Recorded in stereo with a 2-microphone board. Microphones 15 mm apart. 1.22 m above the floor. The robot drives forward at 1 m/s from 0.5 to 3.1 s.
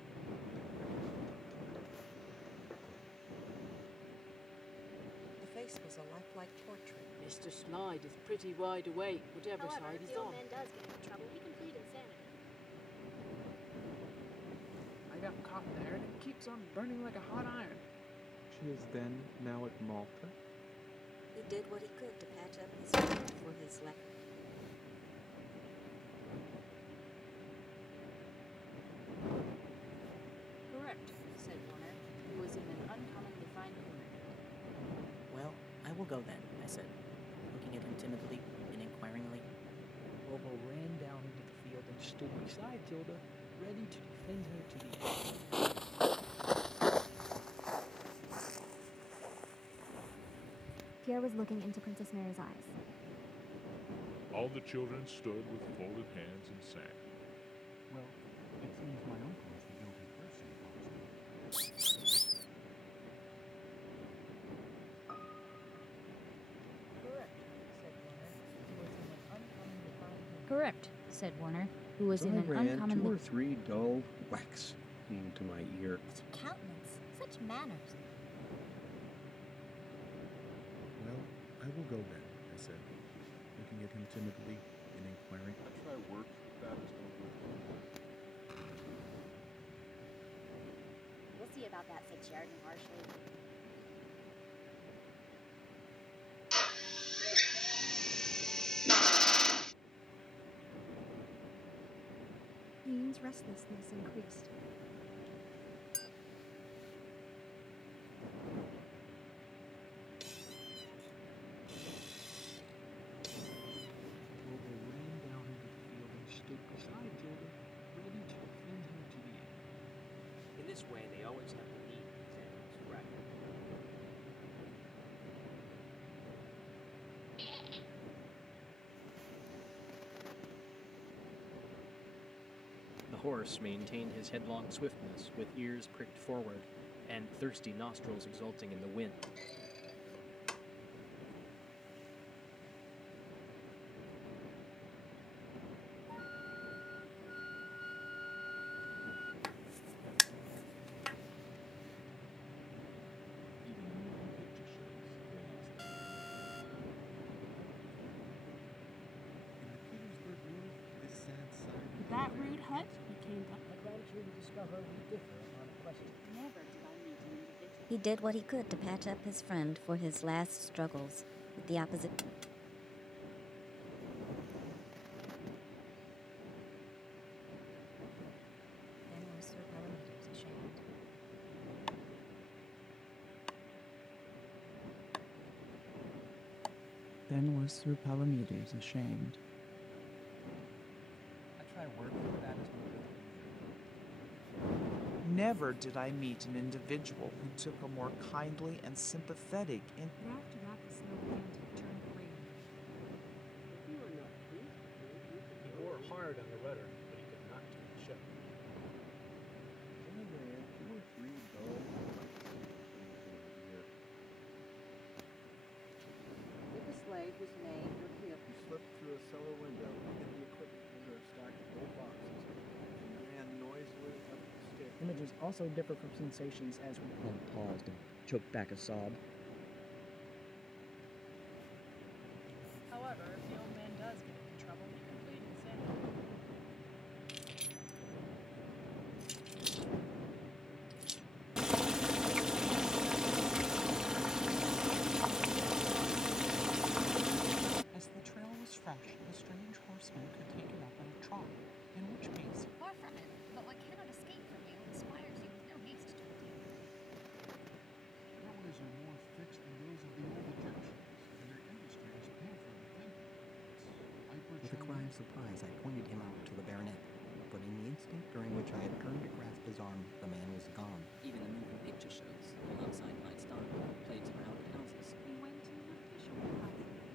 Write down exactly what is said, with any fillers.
The face was a lifelike portrait. Mister Slide is pretty wide awake, whatever However, side he's on. However, if the old man does get into trouble, he can plead insanity. I got caught there, and it keeps on burning like a hot iron. She is then now at Malta? He did what he could to patch up his work for his left. Correct, said Warner, who was in an uncommonly fine humor. Well, I will go then, I said, looking at him timidly and inquiringly. Bobo ran down into the field and stood beside Tilda, ready to defend her to the end. Pierre was looking into Princess Mary's eyes. All the children stood with folded hands and sang. Well, it seems my uncle is the guilty person. Correct, said Warner, who was in an uncommonly fine humor. Correct, said Warner, who was so in an uncommonly... two or three dull whacks into my ear. Such countenance, such manners. Well, I will go then, I said, looking at him timidly and inquiring. I try work, that is no good. We'll see about that, said Sheridan harshly. Dean's restlessness increased. In this way, they always have to lead these animals right. The horse maintained his headlong swiftness, with ears pricked forward, and thirsty nostrils exulting in the wind. That rude hut became up. I grant you to discover we differ upon a question. Never did I meet an individual. He did what he could to patch up his friend for his last struggles with the opposite. Then was Sir Palamedes ashamed. Then was Sir Palamedes ashamed. I work, that is no good. Never did I meet an individual who took a more kindly and sympathetic in. After that, the snow began to turn green. You are not pleased. He bore hard on the rudder, but he could not turn the ship. Two or three dull. The slave was named Repeal. He slipped through a cellar window and the equipment under a stack of old boxes and ran noisily up the stairs. Images also differ from sensations as we then paused and choked back a sob. However, if the old man does get into trouble, he can plead insanity. Fresh, the strange horseman could take it up at a trot, in which case... Far from it, but what cannot escape from you inspires you with no haste to do. Their ways are more fixed than those of the old Egyptians, and their industry is painful to think of. With a cry of surprise, I pointed him out to the baronet, but in the instant during which I had turned to grasp his arm, the man was gone. Even the moving picture shows, alongside Night's Star, played around houses. He went to the official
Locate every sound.
5.4 s a woman speaking: 40° left (ahead or behind)
7.2 s a woman speaking: 70° right (ahead or behind)
9.6 s a woman speaking: 35° left (ahead or behind)
15.1 s a woman speaking: 70° left (ahead or behind)
18.5 s a man speaking: 15° left (ahead or behind)
21.4 s a woman speaking: 20° right (ahead or behind)
22.9 s a door slam: 35° right (ahead or behind)
30.7 s a woman speaking: 70° left (ahead or behind)
35.3 s a man speaking: 5° left (ahead or behind)
40.2 s a man speaking: 20° right (ahead or behind)
44.2 s footsteps: 5° right (ahead or behind); by 50.9 s 65° left (ahead or behind)
51.0 s a woman speaking: 15° right (ahead or behind)
54.3 s a man speaking: 15° left (ahead or behind)
57.9 s a man speaking: 85° left
61.5 s a siren: 25° left (ahead or behind)
65.1 s a piano: 60° left (ahead or behind)
67.0 s a woman speaking: 15° left (ahead or behind)
70.5 s a woman speaking: 75° right (ahead or behind)
72.1 s a man speaking: centre (ahead or behind)
76.1 s a woman speaking: 40° left (ahead or behind)
81.0 s a man speaking: 50° left (ahead or behind)
85.7 s a man speaking: 30° right (ahead or behind)
88.5 s an explosion: 30° right (ahead or behind)
91.4 s a woman speaking: 85° left
96.5 s a drill: 50° left (ahead or behind)
102.8 s a woman speaking: 65° left (ahead or behind)
105.9 s a clink: 50° left (ahead or behind)
110.2 s a squeak: 30° right (ahead or behind)
114.4 s a man speaking: 90° left
120.6 s a man speaking: 35° left (ahead or behind)
127.4 s a squeak: 10° left (ahead or behind)
133.1 s a man speaking: 40° right (ahead or behind)
139.2 s a clunk: 55° left (ahead or behind)
146.1 s a flute: 45° left (ahead or behind)
149.4 s a crack: 30° left (ahead or behind)
153.7 s a man speaking: 45° right (ahead or behind)
155.8 s an alarm: 5° left (ahead or behind)
159.6 s a man speaking: 70° left (ahead or behind)
162.0 s a woman speaking: 15° right (ahead or behind)
163.7 s a man speaking: 55° left (ahead or behind)
166.2 s a woman speaking: 50° right (ahead or behind)
167.9 s a woman speaking: 60° right (ahead or behind)
172.2 s crumpling: 50° right (ahead or behind)
179.1 s a woman speaking: 65° left (ahead or behind)
181.9 s chopping: 85° left
187.3 s a woman speaking: 5° right (ahead or behind)
191.6 s a man speaking: 20° left (ahead or behind)
195.2 s a woman speaking: 40° left (ahead or behind)
200.2 s a woman speaking: 70° left (ahead or behind)
203.7 s a woman speaking: 70° left (ahead or behind)
205.6 s a man speaking: 80° left
210.0 s a man speaking: 65° left (ahead or behind)
216.7 s a woman speaking: 35° left (ahead or behind)
218.5 s a man speaking: 5° left (ahead or behind)
225.0 s a man speaking: 85° left
227.2 s a man speaking: 70° left (ahead or behind)
232.9 s a woman speaking: 35° right (ahead or behind)
237.3 s keys jangling: 55° right (ahead or behind)
241.6 s boiling: 60° right (ahead or behind)
247.9 s a woman speaking: 55° left (ahead or behind)
252.8 s a woman speaking: centre (ahead or behind)
258.4 s a man speaking: 35° right (ahead or behind)
264.6 s a man speaking: 35° left (ahead or behind)
271.2 s a man speaking: centre (ahead or behind)
275.2 s a woman speaking: 50° left (ahead or behind)